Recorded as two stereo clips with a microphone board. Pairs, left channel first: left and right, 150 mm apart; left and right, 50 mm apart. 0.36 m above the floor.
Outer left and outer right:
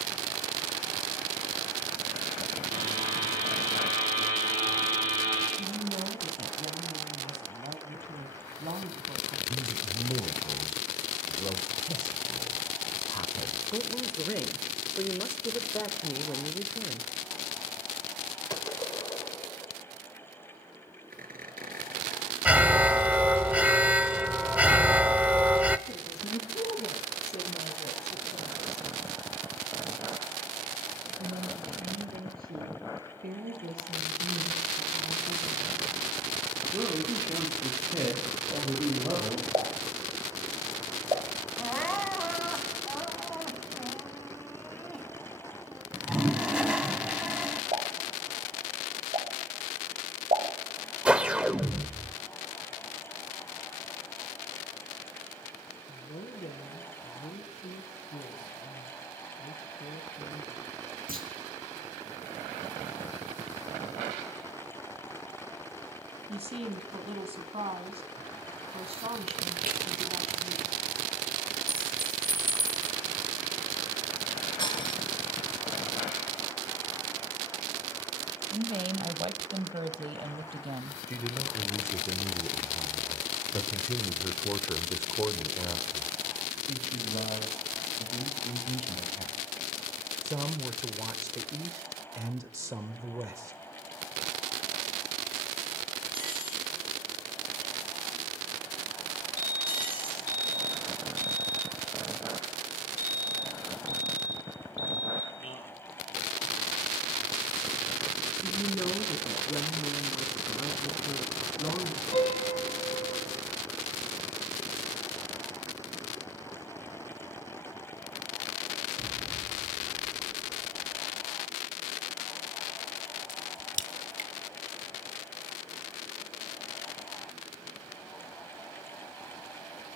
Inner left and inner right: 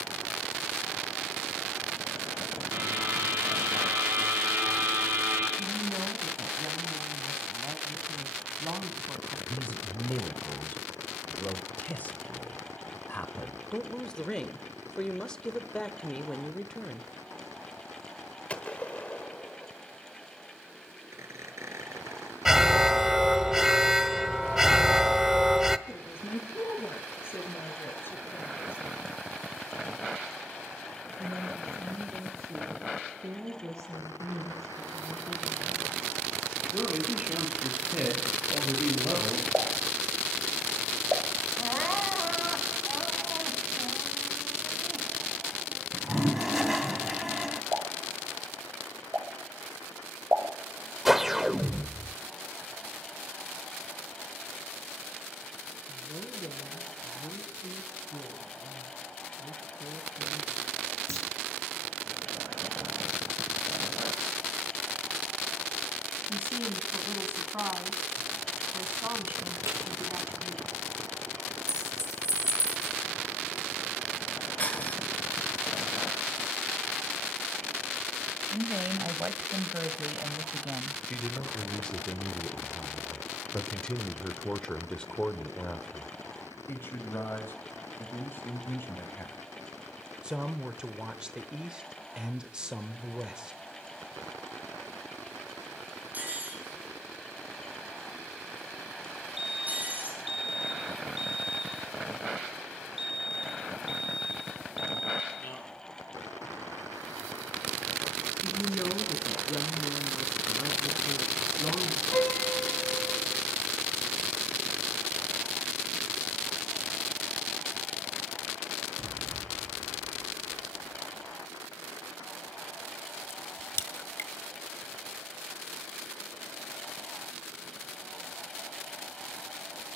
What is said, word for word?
Don't lose the ring, for you must give it back to me when you return. Well, we can show this pit already level. He seemed a little surprised or astonishment to be back to me. In vain, I wiped them hurriedly and looked again. She did not release us immediately, however, but continued her torture and discordant laughter. Since we arrived, I didn't see in the house. Some were to watch the east and some the west. You know that that young man was alive with her long ago.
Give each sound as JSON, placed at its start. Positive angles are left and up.
{"t": 2.7, "sound": "a buzzer", "side_deg": -70, "distance_m": 9.0}
{"t": 5.6, "sound": "a woman speaking", "side_deg": -55, "distance_m": 3.0}
{"t": 9.5, "sound": "a man speaking", "side_deg": 40, "distance_m": 1.0}
{"t": 13.7, "sound": "a woman speaking", "side_deg": 15, "distance_m": 0.9}
{"t": 18.5, "sound": "a gunshot", "side_deg": 30, "distance_m": 1.5}
{"t": 21.1, "sound": "a squeak", "side_deg": -85, "distance_m": 2.5}
{"t": 22.4, "sound": "an alarm", "side_deg": -10, "distance_m": 0.8}
{"t": 25.9, "sound": "a woman speaking", "side_deg": 50, "distance_m": 6.0}
{"t": 31.2, "sound": "a woman speaking", "side_deg": -80, "distance_m": 5.0}
{"t": 36.6, "sound": "a man speaking", "side_deg": -20, "distance_m": 7.0}
{"t": 39.5, "sound": "a pop", "side_deg": -35, "distance_m": 1.8}
{"t": 41.6, "sound": "crying", "side_deg": 5, "distance_m": 3.0}
{"t": 45.9, "sound": "a toilet flushing", "side_deg": -10, "distance_m": 0.7}
{"t": 47.7, "sound": "a pop", "side_deg": -65, "distance_m": 9.5}
{"t": 51.0, "sound": "a whoosh", "side_deg": -5, "distance_m": 0.8}
{"t": 55.9, "sound": "a woman speaking", "side_deg": 55, "distance_m": 7.0}
{"t": 61.1, "sound": "a clunk", "side_deg": -80, "distance_m": 4.0}
{"t": 66.3, "sound": "a woman speaking", "side_deg": -45, "distance_m": 3.5}
{"t": 69.7, "sound": "a snare drum", "side_deg": -80, "distance_m": 7.0}
{"t": 71.7, "sound": "keys jangling", "side_deg": 85, "distance_m": 9.0}
{"t": 74.6, "sound": "dishes clattering", "side_deg": 35, "distance_m": 3.0}
{"t": 78.5, "sound": "a woman speaking", "side_deg": -35, "distance_m": 1.4}
{"t": 81.1, "sound": "a man speaking", "side_deg": 20, "distance_m": 0.9}
{"t": 86.7, "sound": "a man speaking", "side_deg": 55, "distance_m": 2.0}
{"t": 90.2, "sound": "a man speaking", "side_deg": -20, "distance_m": 0.8}
{"t": 96.1, "sound": "cutlery clinking", "side_deg": -35, "distance_m": 8.5}
{"t": 99.4, "sound": "a fire alarm", "side_deg": -10, "distance_m": 1.9}
{"t": 105.4, "sound": "a man speaking", "side_deg": 40, "distance_m": 7.5}
{"t": 108.4, "sound": "a woman speaking", "side_deg": 20, "distance_m": 4.0}
{"t": 112.1, "sound": "a piano", "side_deg": 45, "distance_m": 3.0}
{"t": 119.0, "sound": "an explosion", "side_deg": 10, "distance_m": 8.0}
{"t": 123.3, "sound": "a crack", "side_deg": 60, "distance_m": 0.9}